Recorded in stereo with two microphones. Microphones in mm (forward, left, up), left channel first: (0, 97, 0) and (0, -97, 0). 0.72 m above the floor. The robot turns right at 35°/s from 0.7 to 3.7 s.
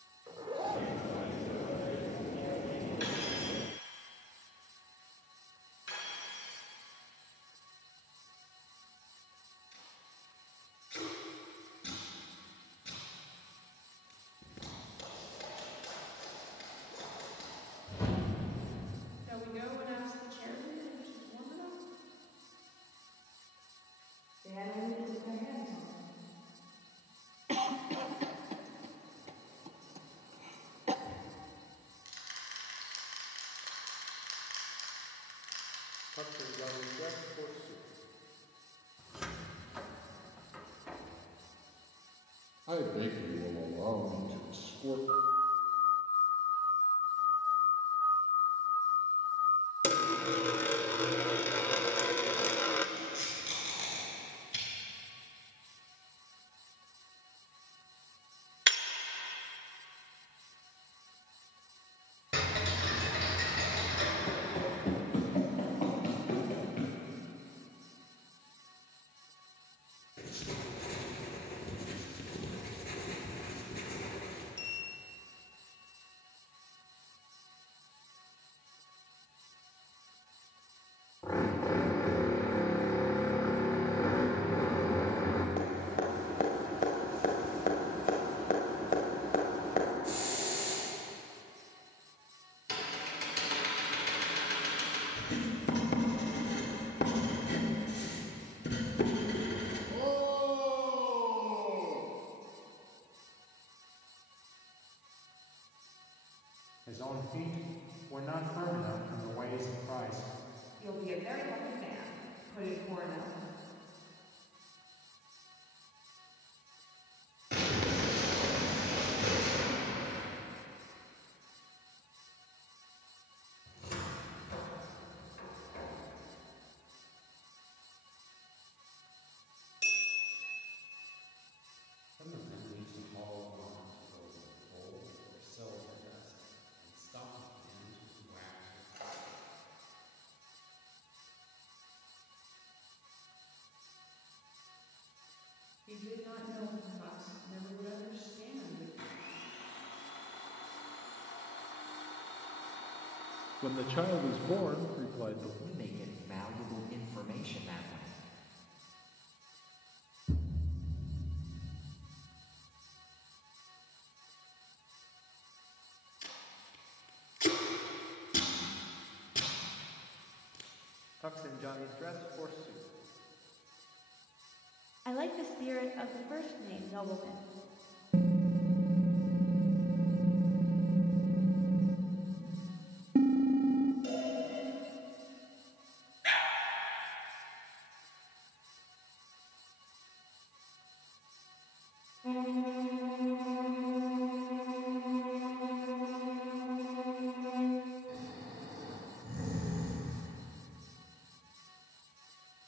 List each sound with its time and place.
0.3 s a zipper: 25° right (ahead or behind), 0.8 m; by 1.1 s 40° right (ahead or behind), 0.8 m
3.0 s cutlery clinking: 70° right (ahead or behind), 3 m; by 3.7 s 45° right (ahead or behind), 3 m
5.9 s cutlery clinking: 85° left, 4 m
9.7 s tape being pulled: 85° left, 5.5 m
14.4 s a zipper: 90° left, 5 m
17.9 s a whoosh: 15° left (ahead or behind), 3.5 m
19.3 s a woman speaking: 60° right (ahead or behind), 2 m
24.4 s a woman speaking: 10° right (ahead or behind), 3 m
27.5 s a cough: 35° right (ahead or behind), 0.7 m
31.1 s ticking: 50° right (ahead or behind), 2 m
36.1 s a man speaking: 35° left (ahead or behind), 1.5 m
39.0 s a cupboard door: 5° right (ahead or behind), 1.1 m
42.7 s a man speaking: 30° right (ahead or behind), 1.3 m
45.1 s a siren: 50° right (ahead or behind), 4 m; by 49.7 s 45° right (ahead or behind), 2.5 m
49.8 s a dropped coin: 10° left (ahead or behind), 0.6 m
53.0 s tape being pulled: 80° left, 3.5 m
58.7 s breaking glass: 70° right (ahead or behind), 0.7 m
62.3 s ticking: 85° right, 2 m
64.3 s running footsteps: 35° left (ahead or behind), 2.5 m; by 66.9 s 45° left (ahead or behind), 4 m
70.2 s writing: 55° left (ahead or behind), 1.9 m
74.6 s a clink: 80° right, 2 m
81.2 s a drill: 20° left (ahead or behind), 1.3 m
85.6 s dripping: 45° left (ahead or behind), 1.5 m
90.0 s a hiss: 70° right (ahead or behind), 3 m
92.7 s typing on a keyboard: 55° right (ahead or behind), 2.5 m
95.2 s writing: 65° left (ahead or behind), 1.8 m
99.9 s a shout: 45° right (ahead or behind), 1.4 m
106.9 s a man speaking: 15° left (ahead or behind), 2 m
110.8 s a woman speaking: 5° right (ahead or behind), 4.5 m
117.5 s crumpling: 60° right (ahead or behind), 2.5 m
123.7 s a cupboard door: 55° left (ahead or behind), 2.5 m
129.8 s a bell: 65° right (ahead or behind), 4.5 m
132.2 s a man speaking: 55° right (ahead or behind), 3 m
138.9 s a drawer: 55° right (ahead or behind), 2.5 m
145.9 s a woman speaking: 5° right (ahead or behind), 2.5 m
149.0 s a blender: 70° left (ahead or behind), 1.1 m
153.6 s a man speaking: 5° left (ahead or behind), 0.9 m
155.6 s a man speaking: 5° left (ahead or behind), 1.3 m
160.3 s a thud: 20° right (ahead or behind), 1.5 m
166.2 s tape being pulled: 45° left (ahead or behind), 2 m
171.2 s a man speaking: 5° left (ahead or behind), 1.5 m
175.1 s a woman speaking: 5° left (ahead or behind), 1.3 m
178.1 s typing on a keyboard: 50° right (ahead or behind), 0.6 m
184.0 s a cowbell: 85° left, 5.5 m
186.2 s a dog barking: 65° left (ahead or behind), 3 m
192.2 s a violin: 10° left (ahead or behind), 1.5 m
198.1 s snoring: 65° right (ahead or behind), 3 m